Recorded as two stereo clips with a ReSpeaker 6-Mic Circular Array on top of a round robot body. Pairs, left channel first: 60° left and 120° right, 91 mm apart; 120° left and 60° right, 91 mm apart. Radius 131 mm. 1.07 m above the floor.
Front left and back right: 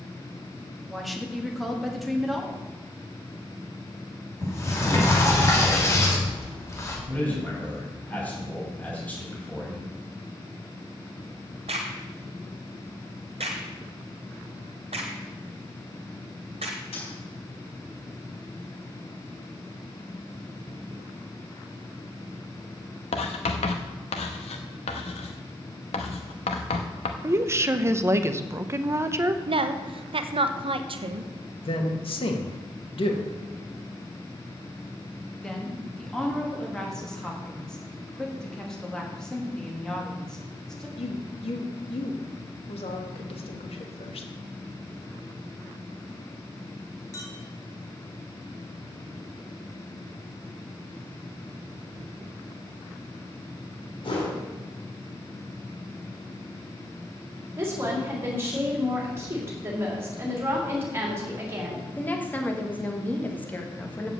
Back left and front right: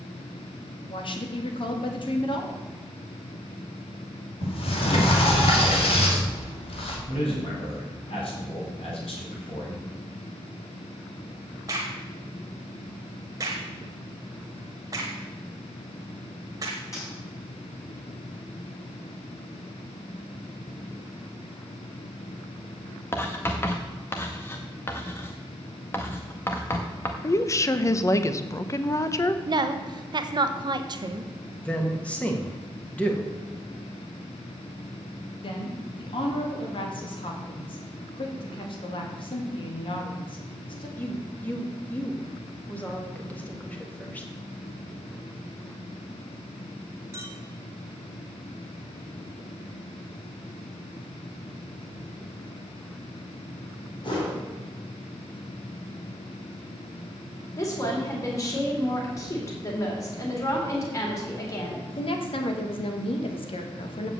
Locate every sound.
0.9 s a woman speaking: 150° left, 1.7 m
4.4 s a sliding door: 120° left, 2.5 m
7.1 s a man speaking: 135° left, 5.5 m
11.7 s a crack: 110° right, 1.0 m
16.9 s a dropped coin: 65° left, 4.5 m
23.1 s writing: 55° left, 0.6 m
27.2 s a woman speaking: straight behind, 0.8 m
29.5 s a woman speaking: 100° right, 0.9 m
31.6 s a man speaking: 45° left, 1.8 m
35.4 s a woman speaking: 145° left, 2.5 m
41.0 s a woman speaking: 45° left, 1.7 m
47.1 s a clink: 5° left, 1.5 m
54.0 s a whoosh: 90° left, 3.5 m
57.6 s a woman speaking: 175° left, 3 m
61.9 s a woman speaking: 130° left, 1.7 m